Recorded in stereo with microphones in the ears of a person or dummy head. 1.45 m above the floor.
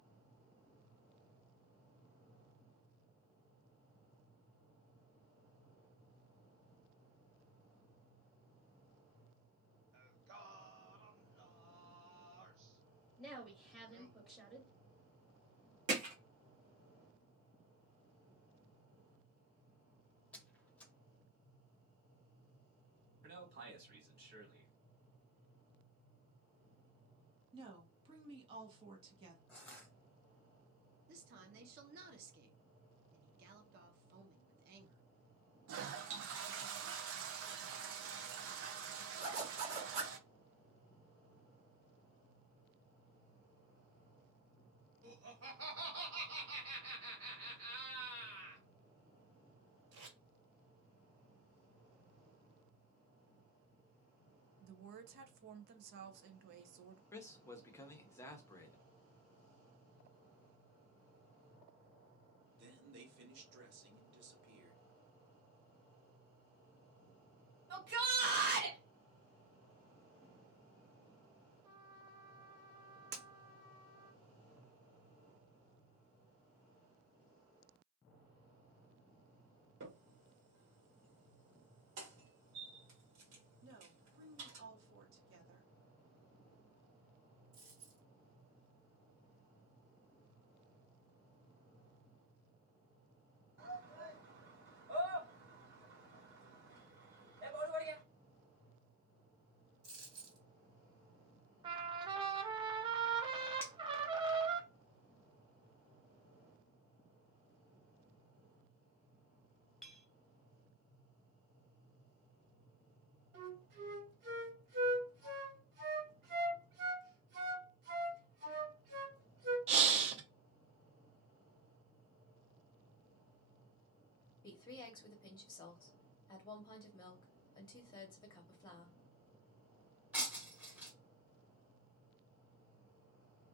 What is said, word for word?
Now we have him, Hook shouted. For no pious reason, surely. No, bring me all four together. This time they shall not escape. And he galloped off, foaming with anger. The words had formed themselves into a sword. Chris was becoming exasperated. Then they finished dressing and disappeared. Oh, God! No, bring me all four together. Oh! Hey, baru baru ya. Beat three eggs with a pinch of salt, add one pint of milk and two-thirds of a cup of flour.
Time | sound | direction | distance
9.9 | singing | 75° right (ahead or behind) | 1.1 m
13.2 | a woman speaking | 5° right (ahead or behind) | 0.9 m
15.9 | hammering | 40° right (ahead or behind) | 0.8 m
20.3 | a squeak | 5° left (ahead or behind) | 0.7 m
23.2 | a man speaking | 60° right (ahead or behind) | 1.7 m
27.5 | a woman speaking | 30° right (ahead or behind) | 1.2 m
29.5 | crushing | 10° left (ahead or behind) | 1.3 m
31.1 | a woman speaking | 55° right (ahead or behind) | 0.9 m
35.7 | a toilet flushing | 75° right (ahead or behind) | 0.6 m
39.2 | a zipper | 70° right (ahead or behind) | 1.4 m
45.0 | laughter | 75° right (ahead or behind) | 1.4 m
49.9 | tape being pulled | 65° right (ahead or behind) | 1.4 m
54.6 | a woman speaking | 60° right (ahead or behind) | 0.6 m
57.1 | a man speaking | 20° left (ahead or behind) | 0.7 m
62.6 | a man speaking | 60° right (ahead or behind) | 1.3 m
67.7 | a shout | 60° right (ahead or behind) | 1.7 m
71.6 | a trumpet | 25° right (ahead or behind) | 1.0 m
73.1 | breaking glass | 65° right (ahead or behind) | 1.5 m
79.8 | a crack | 80° right | 1.3 m
83.6 | a woman speaking | 75° right (ahead or behind) | 1.1 m
87.5 | a dropped coin | 50° right (ahead or behind) | 1.8 m
93.6 | a shout | 70° right (ahead or behind) | 1.5 m
99.8 | a dropped coin | 50° right (ahead or behind) | 1.8 m
101.6 | a trumpet | 30° right (ahead or behind) | 0.6 m
103.6 | a finger snap | 15° left (ahead or behind) | 0.5 m
109.8 | a clink | 5° left (ahead or behind) | 0.5 m
113.3 | a flute | 60° right (ahead or behind) | 1.6 m
119.7 | breathing | 35° right (ahead or behind) | 0.7 m
124.4 | a woman speaking | 25° left (ahead or behind) | 0.9 m
130.1 | breaking glass | 10° right (ahead or behind) | 1.2 m